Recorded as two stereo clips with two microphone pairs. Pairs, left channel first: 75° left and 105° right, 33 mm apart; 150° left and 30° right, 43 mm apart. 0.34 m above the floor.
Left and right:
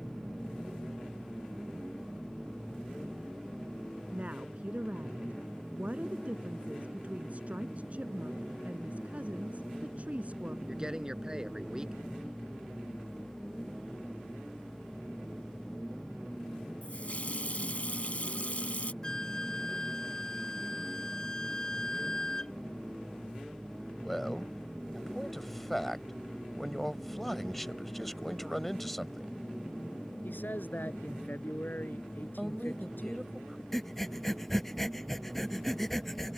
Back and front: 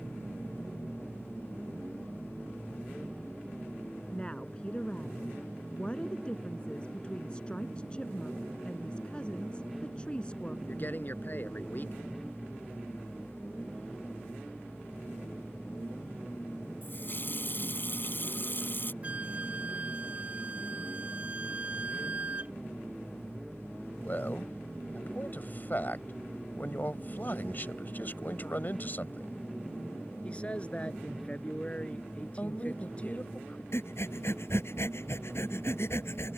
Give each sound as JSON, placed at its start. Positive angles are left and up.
{"t": 4.1, "sound": "a woman speaking", "azimuth_deg": -145}
{"t": 10.7, "sound": "a man speaking", "azimuth_deg": -170}
{"t": 16.8, "sound": "a running tap", "azimuth_deg": 120}
{"t": 19.0, "sound": "a flute", "azimuth_deg": 15}
{"t": 24.0, "sound": "a man speaking", "azimuth_deg": 160}
{"t": 30.2, "sound": "a man speaking", "azimuth_deg": 90}
{"t": 32.4, "sound": "a woman speaking", "azimuth_deg": 175}
{"t": 33.7, "sound": "breathing", "azimuth_deg": 160}